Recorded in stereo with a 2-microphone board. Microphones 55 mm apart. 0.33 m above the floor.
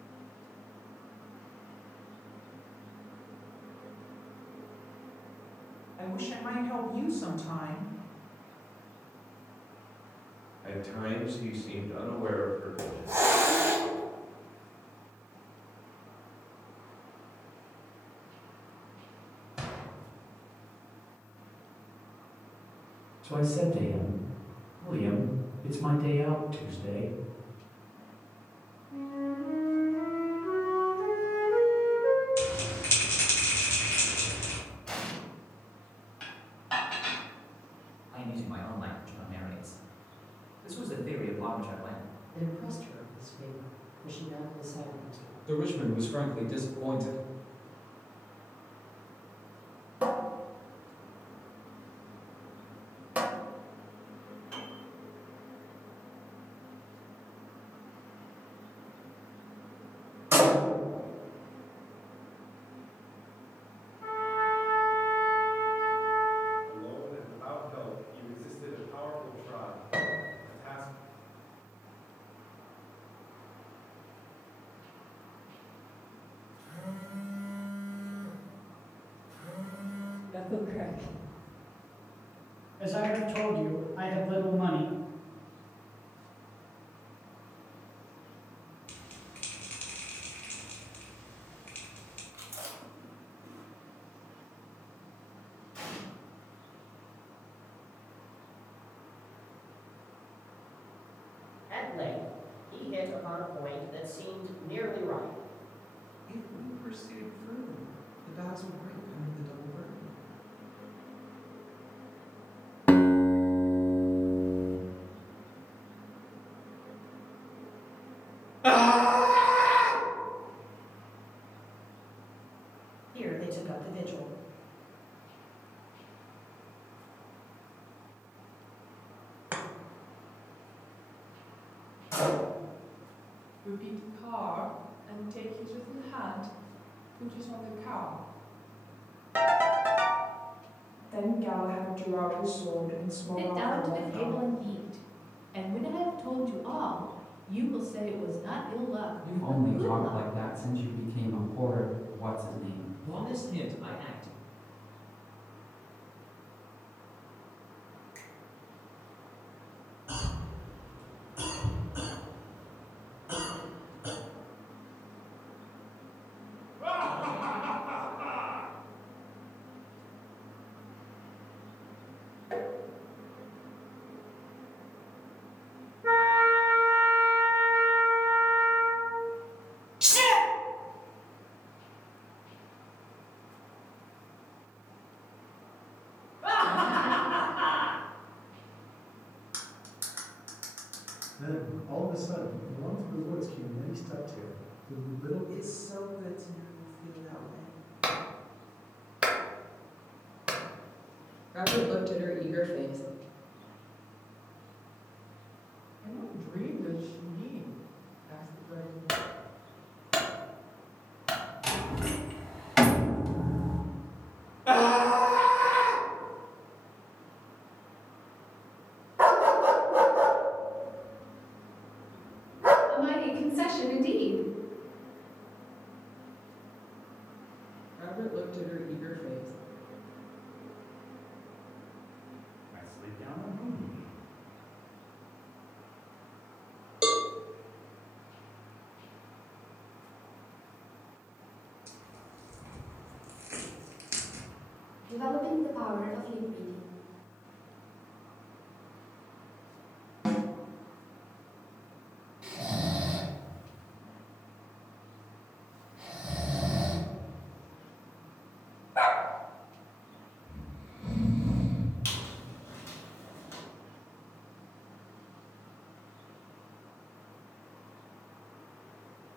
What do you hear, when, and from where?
6.0 s a woman speaking: 50° left (ahead or behind), 1.4 m
10.6 s a man speaking: 5° left (ahead or behind), 1.4 m
12.8 s a hiss: 50° right (ahead or behind), 0.8 m
19.6 s a gunshot: 10° right (ahead or behind), 1.0 m
23.2 s a man speaking: 5° right (ahead or behind), 1.9 m
28.9 s a flute: 30° left (ahead or behind), 2.0 m
32.4 s a bell: 50° left (ahead or behind), 1.8 m
34.9 s an explosion: 15° left (ahead or behind), 0.5 m
36.2 s dishes clattering: 15° left (ahead or behind), 1.3 m
38.1 s a man speaking: centre (ahead or behind), 1.5 m
42.3 s a man speaking: 15° left (ahead or behind), 1.8 m
45.5 s a man speaking: 20° left (ahead or behind), 1.1 m
50.0 s a cupboard door: 30° right (ahead or behind), 0.5 m
54.5 s a piano: 15° left (ahead or behind), 1.7 m
60.3 s a door slam: 45° right (ahead or behind), 1.0 m
64.0 s a trumpet: 55° left (ahead or behind), 0.9 m
66.7 s a man speaking: 30° left (ahead or behind), 1.4 m
69.9 s a piano: 25° right (ahead or behind), 0.6 m
76.6 s a phone buzzing: 5° left (ahead or behind), 1.9 m
80.3 s a crack: 15° left (ahead or behind), 1.8 m
82.8 s a man speaking: 20° right (ahead or behind), 1.7 m
88.9 s a bell: 35° left (ahead or behind), 1.3 m
92.3 s chewing: 55° right (ahead or behind), 0.8 m
95.7 s an explosion: 20° left (ahead or behind), 1.5 m
101.7 s a man speaking: 35° left (ahead or behind), 1.5 m
106.3 s a woman speaking: 10° left (ahead or behind), 1.1 m
112.9 s a guitar: 35° left (ahead or behind), 0.6 m
118.6 s a scream: 20° left (ahead or behind), 1.1 m
123.1 s a man speaking: 30° left (ahead or behind), 1.3 m
129.5 s chopping: 35° right (ahead or behind), 0.6 m
132.1 s a door slam: 55° left (ahead or behind), 1.8 m
133.6 s a woman speaking: 20° right (ahead or behind), 1.1 m
139.3 s a ringtone: 40° right (ahead or behind), 0.9 m
141.1 s a woman speaking: 40° left (ahead or behind), 1.6 m
143.4 s a woman speaking: 10° right (ahead or behind), 0.9 m
149.2 s a man speaking: 50° left (ahead or behind), 1.8 m
153.0 s a man speaking: 20° right (ahead or behind), 1.9 m
158.2 s a finger snap: 40° left (ahead or behind), 1.2 m
160.1 s a cough: 45° right (ahead or behind), 1.6 m
166.8 s laughter: 20° right (ahead or behind), 1.1 m
172.5 s tapping: centre (ahead or behind), 1.1 m
176.0 s a trumpet: 50° right (ahead or behind), 1.1 m
180.0 s a shout: 15° right (ahead or behind), 0.9 m
186.4 s laughter: 30° left (ahead or behind), 1.6 m
189.5 s cutlery clinking: 45° right (ahead or behind), 0.9 m
191.4 s a man speaking: 10° right (ahead or behind), 1.8 m
195.5 s a woman speaking: 45° left (ahead or behind), 1.8 m
198.0 s a clap: 25° right (ahead or behind), 0.7 m
201.5 s a woman speaking: 5° left (ahead or behind), 1.1 m
206.0 s a woman speaking: 5° left (ahead or behind), 0.9 m
209.1 s a clunk: 10° left (ahead or behind), 0.7 m
211.6 s a door slam: 5° left (ahead or behind), 0.9 m
214.7 s a scream: 35° left (ahead or behind), 1.0 m
219.2 s a dog barking: 35° right (ahead or behind), 0.6 m
222.9 s a woman speaking: 30° left (ahead or behind), 1.8 m
228.0 s a woman speaking: 30° left (ahead or behind), 1.0 m
232.7 s a man speaking: 45° right (ahead or behind), 1.2 m
237.0 s a cowbell: 15° right (ahead or behind), 0.5 m
241.9 s tearing paper: 55° right (ahead or behind), 0.8 m
245.1 s a woman speaking: 35° left (ahead or behind), 1.9 m
250.2 s a snare drum: 5° right (ahead or behind), 0.8 m
252.4 s snoring: 20° right (ahead or behind), 0.7 m
258.9 s a dog barking: 45° left (ahead or behind), 0.8 m
260.4 s snoring: 10° left (ahead or behind), 2.0 m
262.1 s a squeak: 50° left (ahead or behind), 1.0 m